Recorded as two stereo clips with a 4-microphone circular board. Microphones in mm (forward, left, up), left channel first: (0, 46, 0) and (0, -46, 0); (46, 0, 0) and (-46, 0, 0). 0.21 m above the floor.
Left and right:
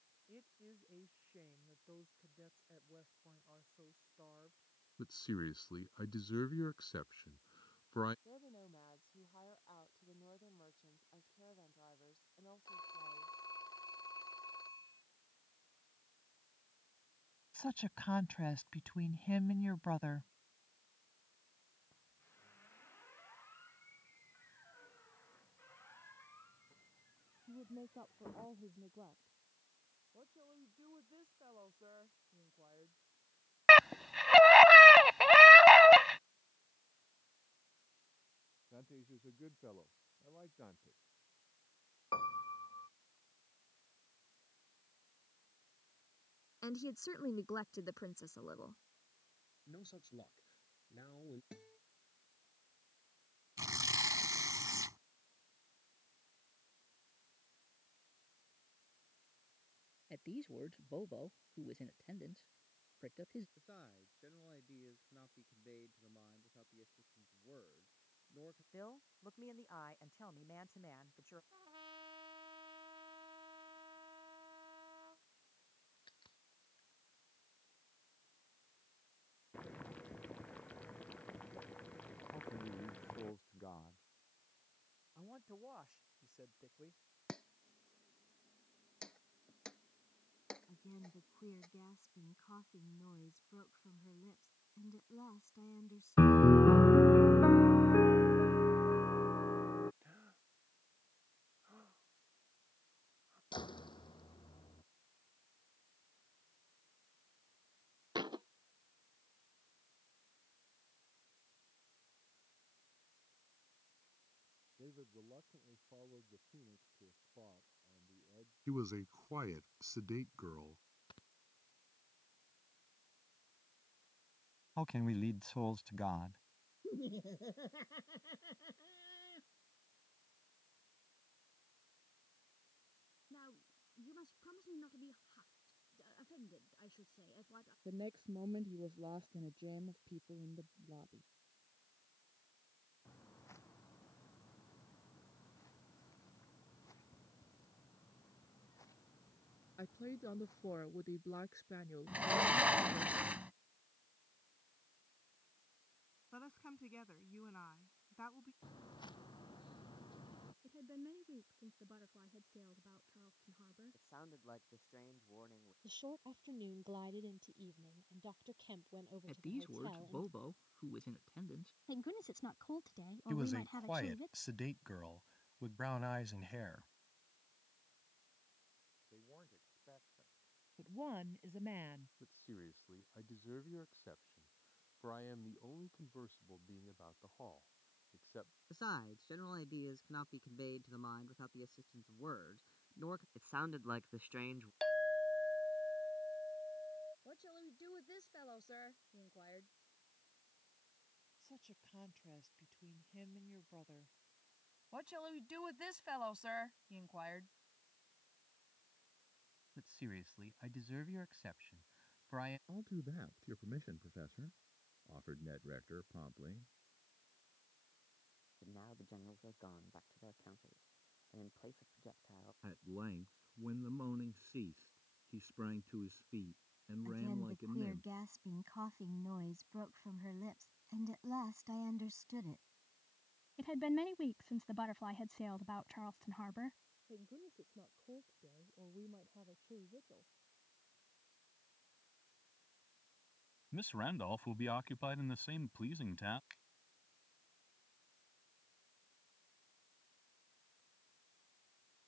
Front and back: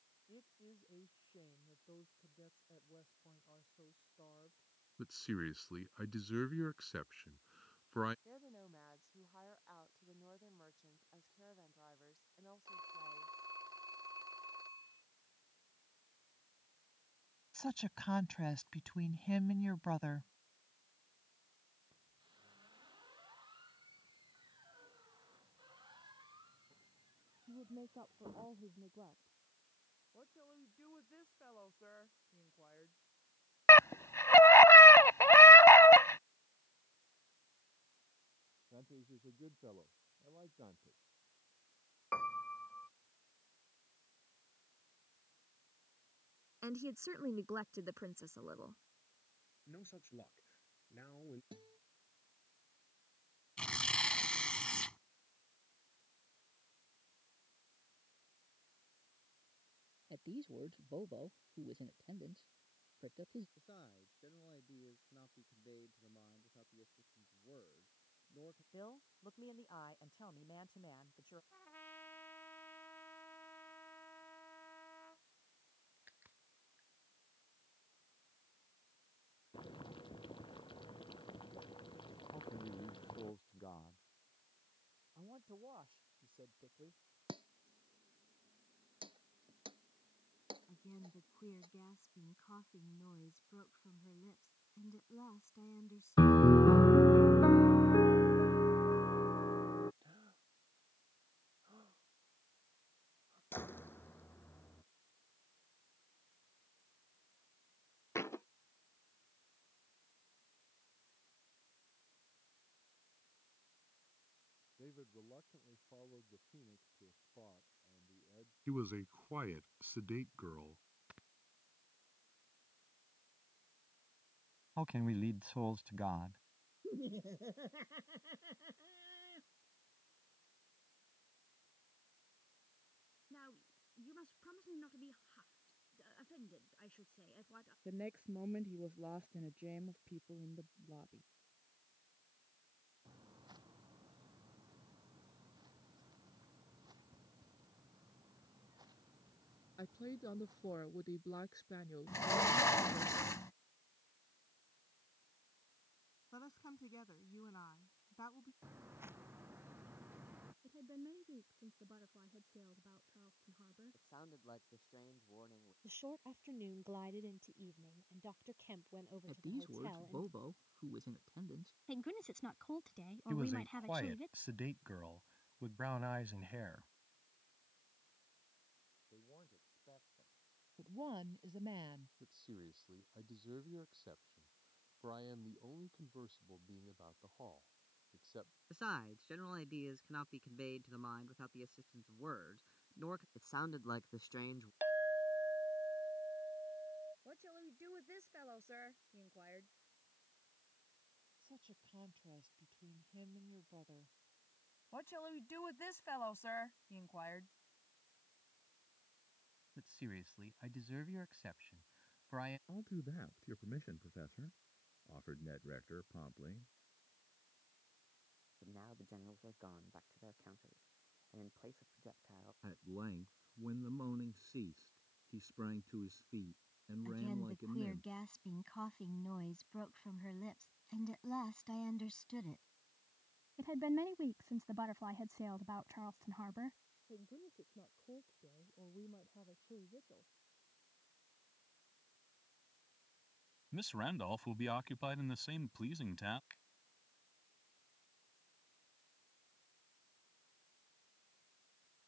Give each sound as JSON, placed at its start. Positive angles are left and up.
{"t": 0.3, "sound": "a woman speaking", "azimuth_deg": -25}
{"t": 5.0, "sound": "a man speaking", "azimuth_deg": 90}
{"t": 8.2, "sound": "a woman speaking", "azimuth_deg": 95}
{"t": 12.7, "sound": "a phone ringing", "azimuth_deg": 135}
{"t": 17.5, "sound": "a woman speaking", "azimuth_deg": 65}
{"t": 21.9, "sound": "a squeak", "azimuth_deg": 155}
{"t": 27.5, "sound": "a woman speaking", "azimuth_deg": -140}
{"t": 30.1, "sound": "a woman speaking", "azimuth_deg": -75}
{"t": 33.7, "sound": "a scream", "azimuth_deg": -5}
{"t": 38.7, "sound": "a man speaking", "azimuth_deg": 180}
{"t": 42.1, "sound": "a piano", "azimuth_deg": 75}
{"t": 46.6, "sound": "a woman speaking", "azimuth_deg": 130}
{"t": 49.7, "sound": "a man speaking", "azimuth_deg": 60}
{"t": 51.5, "sound": "a guitar", "azimuth_deg": -170}
{"t": 53.6, "sound": "tearing paper", "azimuth_deg": -75}
{"t": 60.1, "sound": "a man speaking", "azimuth_deg": 175}
{"t": 63.6, "sound": "a man speaking", "azimuth_deg": 15}
{"t": 68.7, "sound": "a man speaking", "azimuth_deg": 30}
{"t": 71.5, "sound": "a trumpet", "azimuth_deg": -65}
{"t": 76.0, "sound": "a crack", "azimuth_deg": 115}
{"t": 79.5, "sound": "boiling", "azimuth_deg": 15}
{"t": 82.3, "sound": "a man speaking", "azimuth_deg": 40}
{"t": 85.2, "sound": "a man speaking", "azimuth_deg": -170}
{"t": 87.3, "sound": "chopping", "azimuth_deg": 170}
{"t": 90.7, "sound": "a woman speaking", "azimuth_deg": 45}
{"t": 96.2, "sound": "a piano", "azimuth_deg": 35}
{"t": 100.0, "sound": "a gasp", "azimuth_deg": -155}
{"t": 103.5, "sound": "a door slam", "azimuth_deg": 65}
{"t": 108.2, "sound": "a thud", "azimuth_deg": -55}
{"t": 114.8, "sound": "a man speaking", "azimuth_deg": -65}
{"t": 118.7, "sound": "a man speaking", "azimuth_deg": -120}
{"t": 121.1, "sound": "snoring", "azimuth_deg": 105}
{"t": 124.8, "sound": "a man speaking", "azimuth_deg": 155}
{"t": 126.8, "sound": "laughter", "azimuth_deg": 130}
{"t": 133.3, "sound": "a woman speaking", "azimuth_deg": 75}
{"t": 137.8, "sound": "a woman speaking", "azimuth_deg": -105}
{"t": 143.1, "sound": "footsteps", "azimuth_deg": 150}
{"t": 149.8, "sound": "a woman speaking", "azimuth_deg": 40}
{"t": 152.1, "sound": "a sliding door", "azimuth_deg": -25}
{"t": 156.3, "sound": "a woman speaking", "azimuth_deg": 20}
{"t": 158.6, "sound": "footsteps", "azimuth_deg": 120}
{"t": 160.6, "sound": "a woman speaking", "azimuth_deg": -140}
{"t": 163.9, "sound": "a man speaking", "azimuth_deg": 30}
{"t": 165.8, "sound": "a woman speaking", "azimuth_deg": -120}
{"t": 169.3, "sound": "a man speaking", "azimuth_deg": 165}
{"t": 171.9, "sound": "a woman speaking", "azimuth_deg": 80}
{"t": 173.3, "sound": "a man speaking", "azimuth_deg": 180}
{"t": 179.1, "sound": "a man speaking", "azimuth_deg": 5}
{"t": 180.8, "sound": "a woman speaking", "azimuth_deg": -155}
{"t": 182.2, "sound": "a man speaking", "azimuth_deg": 155}
{"t": 188.7, "sound": "a man speaking", "azimuth_deg": 105}
{"t": 193.3, "sound": "a man speaking", "azimuth_deg": -25}
{"t": 194.8, "sound": "a clink", "azimuth_deg": 175}
{"t": 197.2, "sound": "a woman speaking", "azimuth_deg": 125}
{"t": 201.4, "sound": "a woman speaking", "azimuth_deg": 180}
{"t": 204.9, "sound": "a woman speaking", "azimuth_deg": -20}
{"t": 209.8, "sound": "a man speaking", "azimuth_deg": -135}
{"t": 212.7, "sound": "a man speaking", "azimuth_deg": -50}
{"t": 218.6, "sound": "a man speaking", "azimuth_deg": 125}
{"t": 222.6, "sound": "a man speaking", "azimuth_deg": -140}
{"t": 227.1, "sound": "a woman speaking", "azimuth_deg": -75}
{"t": 233.6, "sound": "a woman speaking", "azimuth_deg": 170}
{"t": 237.1, "sound": "a woman speaking", "azimuth_deg": -40}
{"t": 243.7, "sound": "a man speaking", "azimuth_deg": 95}
{"t": 246.5, "sound": "a finger snap", "azimuth_deg": -10}